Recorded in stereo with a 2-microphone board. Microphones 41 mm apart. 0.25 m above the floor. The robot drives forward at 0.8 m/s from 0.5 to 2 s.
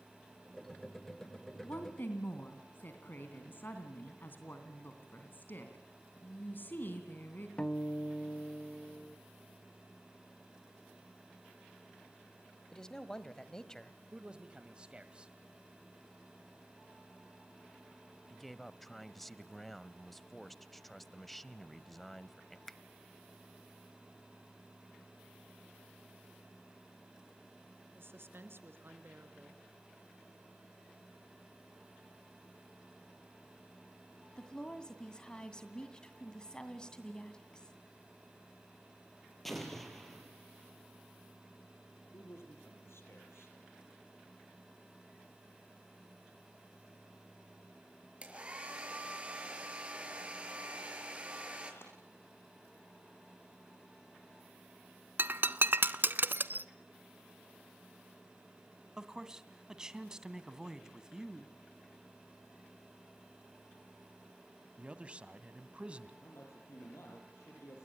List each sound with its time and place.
1.5 s a woman speaking: 55° left (ahead or behind), 2.5 m; by 7.5 s 50° left (ahead or behind), 3 m
7.6 s a guitar: 20° left (ahead or behind), 0.5 m
12.7 s a man speaking: 15° left (ahead or behind), 1.5 m
14.1 s a man speaking: 25° right (ahead or behind), 1.5 m
18.3 s a man speaking: 5° left (ahead or behind), 0.9 m
22.7 s a finger snap: 15° left (ahead or behind), 1.1 m
27.9 s a woman speaking: 60° right (ahead or behind), 3 m
34.4 s a woman speaking: 20° left (ahead or behind), 2 m
39.5 s an explosion: 5° left (ahead or behind), 5.5 m
42.1 s a man speaking: 75° left (ahead or behind), 7 m
48.2 s a hair dryer: 30° right (ahead or behind), 6 m
51.8 s a clap: 70° left (ahead or behind), 9.5 m
55.2 s breaking glass: 55° right (ahead or behind), 1.0 m
59.0 s a man speaking: 15° right (ahead or behind), 2 m
64.8 s a man speaking: 30° right (ahead or behind), 1.7 m
66.2 s a man speaking: 75° left (ahead or behind), 6.5 m